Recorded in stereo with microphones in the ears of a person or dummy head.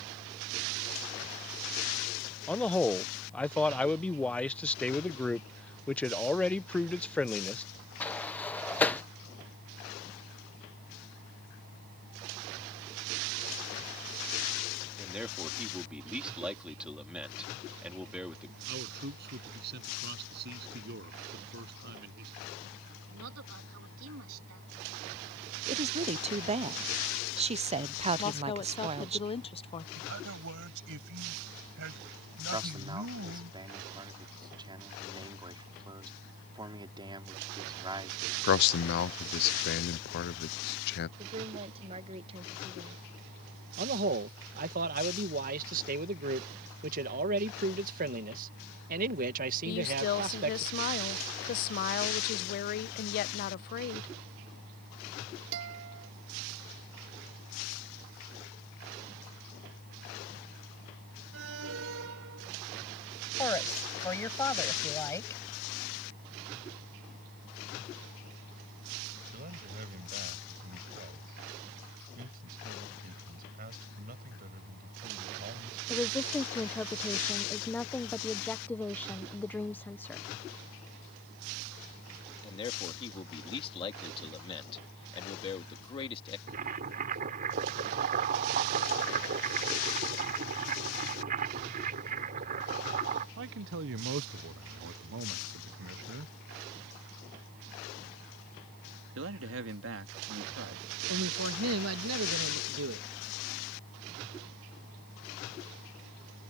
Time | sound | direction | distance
2.5 | a man speaking | 5° left (ahead or behind) | ?
8.0 | a sliding door | 5° left (ahead or behind) | ?
15.0 | a man speaking | 5° right (ahead or behind) | ?
18.7 | a man speaking | 55° right (ahead or behind) | ?
23.1 | a woman speaking | 80° right | ?
25.7 | a woman speaking | 30° right (ahead or behind) | ?
28.2 | a woman speaking | 25° left (ahead or behind) | ?
29.9 | a man speaking | 65° right (ahead or behind) | ?
32.5 | a man speaking | 25° right (ahead or behind) | ?
38.4 | a man speaking | 55° left (ahead or behind) | ?
41.2 | a woman speaking | 30° right (ahead or behind) | ?
43.8 | a man speaking | 45° right (ahead or behind) | ?
49.6 | a woman speaking | 50° left (ahead or behind) | ?
55.5 | a guitar | 65° right (ahead or behind) | ?
61.3 | an alarm | 70° right (ahead or behind) | ?
63.4 | a woman speaking | 15° left (ahead or behind) | ?
69.3 | a man speaking | 50° right (ahead or behind) | ?
75.9 | a woman speaking | 10° left (ahead or behind) | ?
82.4 | a man speaking | 25° left (ahead or behind) | ?
86.5 | boiling | 45° right (ahead or behind) | ?
93.4 | a man speaking | 55° right (ahead or behind) | ?
99.2 | a man speaking | 70° right (ahead or behind) | ?
101.1 | a man speaking | 85° right | ?